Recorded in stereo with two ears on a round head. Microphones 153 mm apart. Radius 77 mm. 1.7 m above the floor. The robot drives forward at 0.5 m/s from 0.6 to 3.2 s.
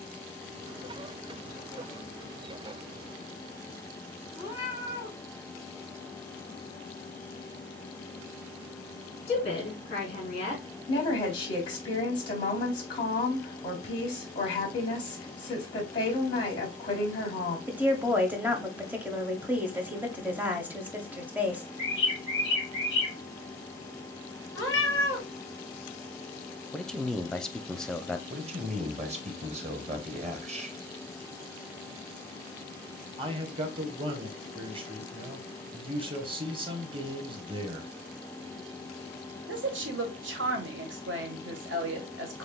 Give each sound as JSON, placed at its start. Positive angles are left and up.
{"t": 4.4, "sound": "a cat meowing", "side_deg": -10, "distance_m": 2.0}
{"t": 9.3, "sound": "a woman speaking", "side_deg": 40, "distance_m": 3.5}
{"t": 10.9, "sound": "a woman speaking", "side_deg": 30, "distance_m": 3.0}
{"t": 17.7, "sound": "a woman speaking", "side_deg": -10, "distance_m": 1.1}
{"t": 21.8, "sound": "a bird", "side_deg": 30, "distance_m": 3.0}
{"t": 24.5, "sound": "a cat meowing", "side_deg": 20, "distance_m": 4.5}
{"t": 26.7, "sound": "a man speaking", "side_deg": 5, "distance_m": 0.5}
{"t": 28.3, "sound": "a man speaking", "side_deg": -40, "distance_m": 1.2}
{"t": 33.2, "sound": "a man speaking", "side_deg": -30, "distance_m": 1.2}
{"t": 39.5, "sound": "a woman speaking", "side_deg": -75, "distance_m": 1.5}